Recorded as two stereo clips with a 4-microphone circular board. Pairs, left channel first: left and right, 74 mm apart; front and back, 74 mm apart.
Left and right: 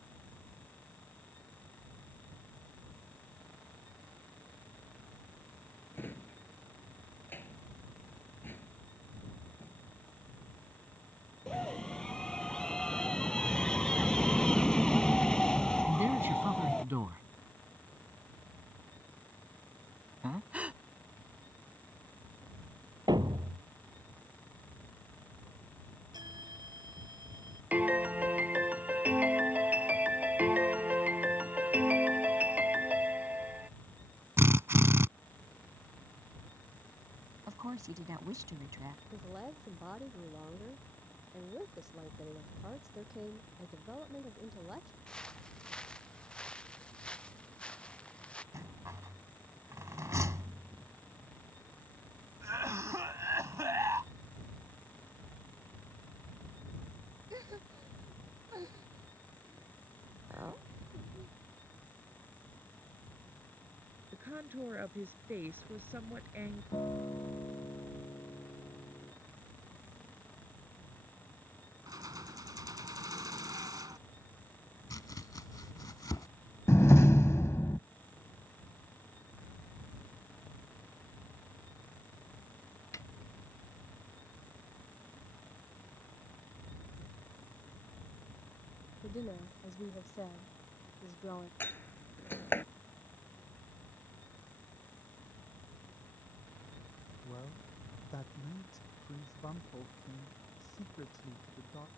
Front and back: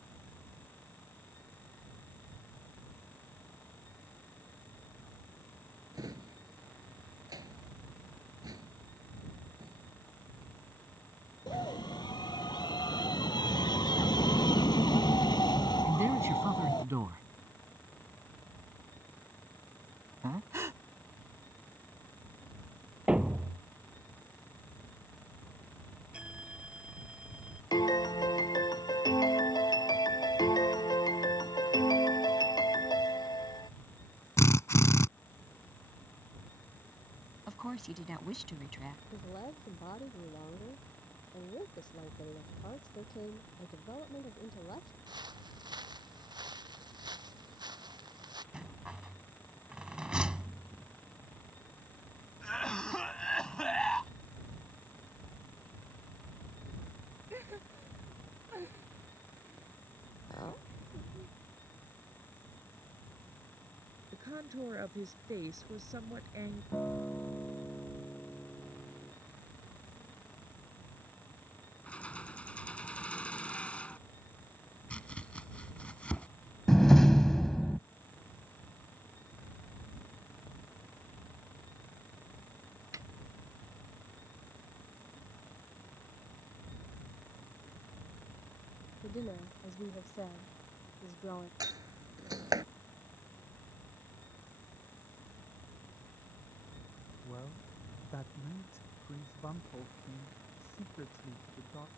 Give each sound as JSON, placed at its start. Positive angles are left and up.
{"t": 5.9, "sound": "a drawer", "azimuth_deg": 150}
{"t": 11.5, "sound": "a scream", "azimuth_deg": 10}
{"t": 15.8, "sound": "a man speaking", "azimuth_deg": -140}
{"t": 20.2, "sound": "breathing", "azimuth_deg": -150}
{"t": 23.1, "sound": "a thud", "azimuth_deg": -105}
{"t": 26.1, "sound": "a bell", "azimuth_deg": -105}
{"t": 27.7, "sound": "a piano", "azimuth_deg": -20}
{"t": 34.4, "sound": "a drill", "azimuth_deg": -40}
{"t": 37.5, "sound": "a woman speaking", "azimuth_deg": -85}
{"t": 39.1, "sound": "a woman speaking", "azimuth_deg": -5}
{"t": 45.1, "sound": "footsteps", "azimuth_deg": 170}
{"t": 48.5, "sound": "a rattle", "azimuth_deg": -110}
{"t": 52.4, "sound": "a cough", "azimuth_deg": -75}
{"t": 57.3, "sound": "a gasp", "azimuth_deg": -125}
{"t": 60.3, "sound": "a clink", "azimuth_deg": -25}
{"t": 64.1, "sound": "a woman speaking", "azimuth_deg": -150}
{"t": 66.7, "sound": "a guitar", "azimuth_deg": 70}
{"t": 71.9, "sound": "keys jangling", "azimuth_deg": -70}
{"t": 74.9, "sound": "chopping", "azimuth_deg": 70}
{"t": 76.7, "sound": "a door slam", "azimuth_deg": 80}
{"t": 82.9, "sound": "a snare drum", "azimuth_deg": 135}
{"t": 89.0, "sound": "a woman speaking", "azimuth_deg": 45}
{"t": 91.6, "sound": "a door slam", "azimuth_deg": 150}
{"t": 97.2, "sound": "a man speaking", "azimuth_deg": 55}